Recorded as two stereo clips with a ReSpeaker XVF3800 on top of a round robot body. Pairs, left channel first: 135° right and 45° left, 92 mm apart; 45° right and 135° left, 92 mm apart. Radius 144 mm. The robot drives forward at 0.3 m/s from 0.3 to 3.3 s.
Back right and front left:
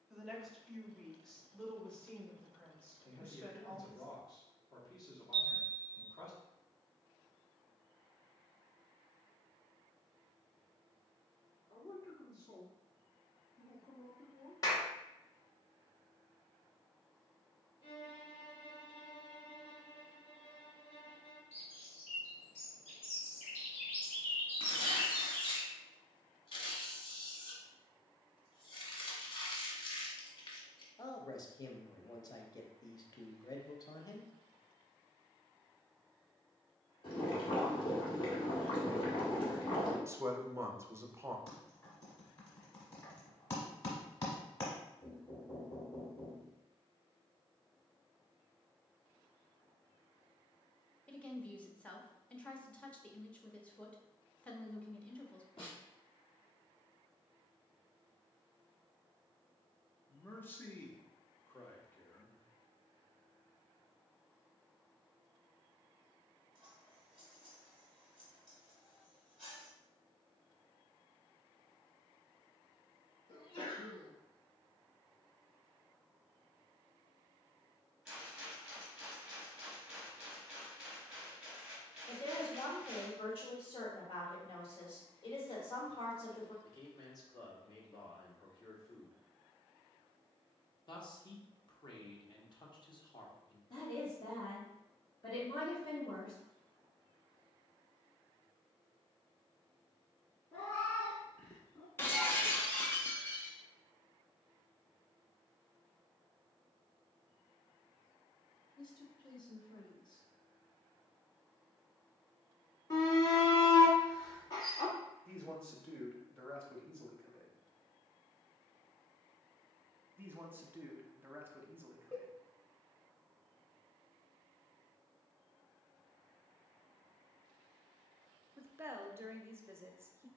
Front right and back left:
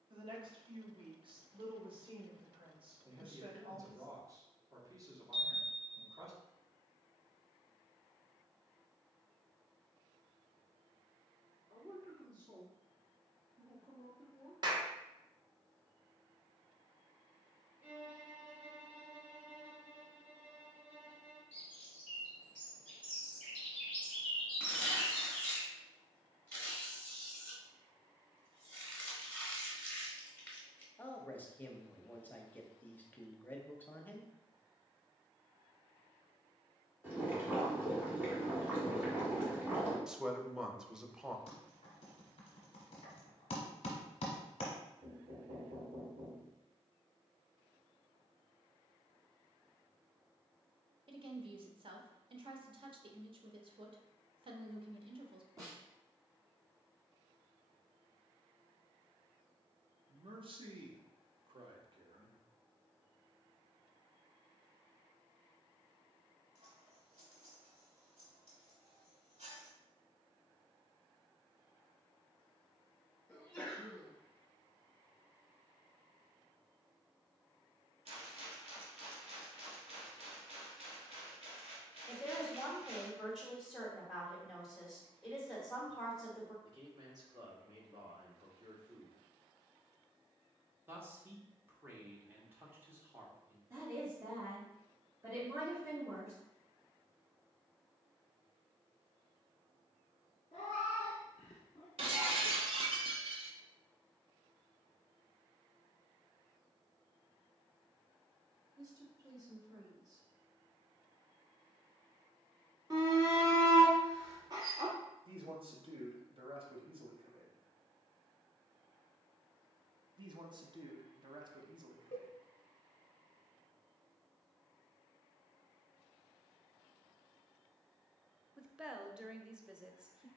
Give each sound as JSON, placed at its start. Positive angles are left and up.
{"t": 0.1, "sound": "a woman speaking", "azimuth_deg": 130, "distance_m": 1.4}
{"t": 3.0, "sound": "a man speaking", "azimuth_deg": -175, "distance_m": 1.5}
{"t": 5.3, "sound": "a chime", "azimuth_deg": 180, "distance_m": 1.7}
{"t": 11.7, "sound": "a man speaking", "azimuth_deg": 180, "distance_m": 2.0}
{"t": 14.6, "sound": "a clap", "azimuth_deg": 175, "distance_m": 1.1}
{"t": 17.8, "sound": "a violin", "azimuth_deg": -155, "distance_m": 1.6}
{"t": 21.5, "sound": "a bird", "azimuth_deg": -125, "distance_m": 0.9}
{"t": 24.6, "sound": "tearing paper", "azimuth_deg": -115, "distance_m": 1.9}
{"t": 31.0, "sound": "a man speaking", "azimuth_deg": -110, "distance_m": 0.9}
{"t": 37.0, "sound": "boiling", "azimuth_deg": -155, "distance_m": 1.9}
{"t": 40.1, "sound": "a man speaking", "azimuth_deg": 60, "distance_m": 0.8}
{"t": 41.5, "sound": "typing on a keyboard", "azimuth_deg": -75, "distance_m": 0.6}
{"t": 45.0, "sound": "knocking", "azimuth_deg": 155, "distance_m": 2.0}
{"t": 51.1, "sound": "a woman speaking", "azimuth_deg": 150, "distance_m": 1.0}
{"t": 55.6, "sound": "a snare drum", "azimuth_deg": -170, "distance_m": 1.9}
{"t": 60.1, "sound": "a man speaking", "azimuth_deg": 160, "distance_m": 0.9}
{"t": 66.5, "sound": "scissors", "azimuth_deg": 140, "distance_m": 0.8}
{"t": 73.3, "sound": "a sneeze", "azimuth_deg": -115, "distance_m": 2.0}
{"t": 78.0, "sound": "a rattle", "azimuth_deg": 135, "distance_m": 1.8}
{"t": 82.1, "sound": "a woman speaking", "azimuth_deg": -140, "distance_m": 1.7}
{"t": 86.6, "sound": "a man speaking", "azimuth_deg": 180, "distance_m": 2.0}
{"t": 90.9, "sound": "a man speaking", "azimuth_deg": -160, "distance_m": 1.4}
{"t": 93.7, "sound": "a woman speaking", "azimuth_deg": -170, "distance_m": 1.6}
{"t": 100.5, "sound": "a cat meowing", "azimuth_deg": -75, "distance_m": 0.8}
{"t": 102.0, "sound": "breaking glass", "azimuth_deg": 160, "distance_m": 0.8}
{"t": 108.8, "sound": "a woman speaking", "azimuth_deg": -175, "distance_m": 1.5}
{"t": 112.9, "sound": "a shout", "azimuth_deg": 180, "distance_m": 2.0}
{"t": 115.2, "sound": "a man speaking", "azimuth_deg": 145, "distance_m": 1.6}
{"t": 120.2, "sound": "a man speaking", "azimuth_deg": 110, "distance_m": 0.9}
{"t": 122.1, "sound": "a cowbell", "azimuth_deg": -55, "distance_m": 0.5}
{"t": 128.6, "sound": "a woman speaking", "azimuth_deg": 65, "distance_m": 0.7}